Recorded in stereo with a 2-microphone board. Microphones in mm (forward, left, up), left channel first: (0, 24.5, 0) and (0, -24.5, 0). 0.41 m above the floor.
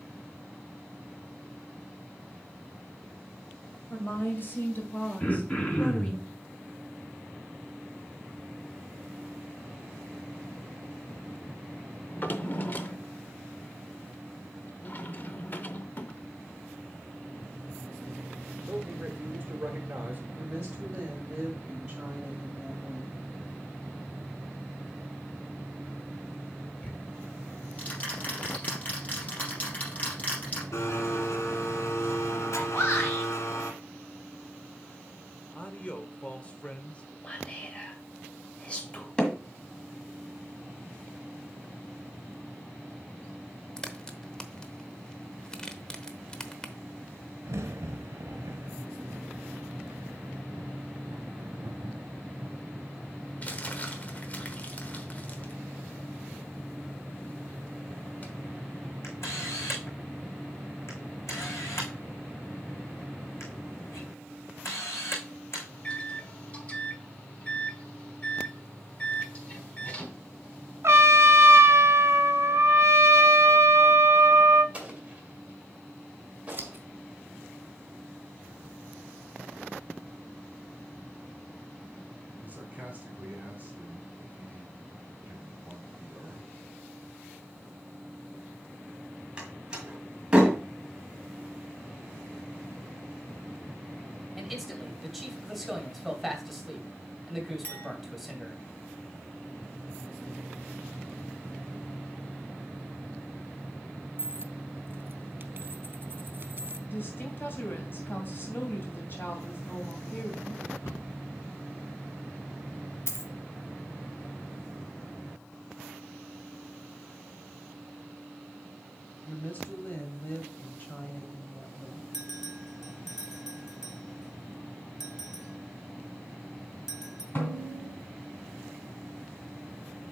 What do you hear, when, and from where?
3.9 s a woman speaking: 50° left (ahead or behind), 2 m; by 6.2 s 15° left (ahead or behind), 1.4 m
5.2 s throat clearing: 25° left (ahead or behind), 2.5 m
12.1 s a drawer: 40° left (ahead or behind), 0.6 m
18.7 s a man speaking: 35° right (ahead or behind), 1.1 m
20.3 s a woman speaking: 25° right (ahead or behind), 2 m
26.8 s ticking: 35° left (ahead or behind), 3 m
30.7 s a blender: 80° left, 1.5 m
32.7 s a shout: 45° left (ahead or behind), 3.5 m
35.5 s a man speaking: 25° left (ahead or behind), 1.0 m
37.2 s whispering: 25° left (ahead or behind), 2 m
39.2 s hammering: 20° left (ahead or behind), 1.6 m
43.8 s a crack: 15° left (ahead or behind), 0.8 m
47.5 s a crack: 80° right, 1.2 m
53.4 s crumpling: 35° left (ahead or behind), 1.2 m
59.0 s a camera shutter: 65° left (ahead or behind), 4.5 m
65.7 s a microwave: 25° left (ahead or behind), 1.2 m
70.8 s a trumpet: 70° right (ahead or behind), 0.6 m
74.7 s an explosion: 25° right (ahead or behind), 1.8 m
76.5 s scissors: 45° right (ahead or behind), 1.4 m
82.4 s a man speaking: 30° right (ahead or behind), 3 m
89.4 s a door slam: 20° right (ahead or behind), 1.9 m
94.3 s a man speaking: centre (ahead or behind), 2 m
97.6 s a clink: 35° left (ahead or behind), 2.5 m
104.2 s a dropped coin: 45° right (ahead or behind), 0.6 m
106.9 s a woman speaking: 45° left (ahead or behind), 2.5 m
110.8 s a cupboard door: 65° left (ahead or behind), 4 m
113.1 s a dropped coin: 65° left (ahead or behind), 1.0 m
119.2 s a woman speaking: 40° left (ahead or behind), 2 m
122.1 s a bell: 10° right (ahead or behind), 0.9 m
127.3 s a snare drum: 40° left (ahead or behind), 3 m